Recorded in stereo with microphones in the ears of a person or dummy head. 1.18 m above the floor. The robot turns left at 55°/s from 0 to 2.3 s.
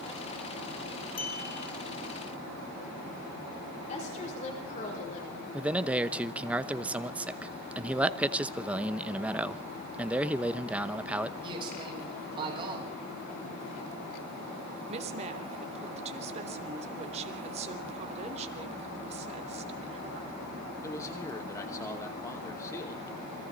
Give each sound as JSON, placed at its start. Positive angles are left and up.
{"t": 1.2, "sound": "a clink", "side_deg": 45, "distance_m": 1.0}
{"t": 3.9, "sound": "a woman speaking", "side_deg": 40, "distance_m": 5.0}
{"t": 5.5, "sound": "a man speaking", "side_deg": -5, "distance_m": 0.8}
{"t": 11.4, "sound": "a man speaking", "side_deg": -25, "distance_m": 8.0}
{"t": 14.9, "sound": "a woman speaking", "side_deg": -35, "distance_m": 3.0}
{"t": 20.8, "sound": "a man speaking", "side_deg": 15, "distance_m": 1.0}